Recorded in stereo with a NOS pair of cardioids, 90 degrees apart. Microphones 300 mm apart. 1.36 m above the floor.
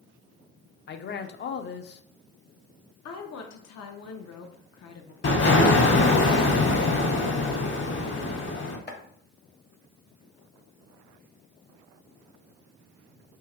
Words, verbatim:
I grant all this. I want to tie one rope, cried a voice.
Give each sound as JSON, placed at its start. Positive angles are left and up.
{"t": 0.9, "sound": "a man speaking", "azimuth_deg": 40, "distance_m": 0.6}
{"t": 3.0, "sound": "a woman speaking", "azimuth_deg": 65, "distance_m": 0.9}
{"t": 5.2, "sound": "an explosion", "azimuth_deg": 45, "distance_m": 1.4}
{"t": 8.9, "sound": "chopping", "azimuth_deg": 35, "distance_m": 1.0}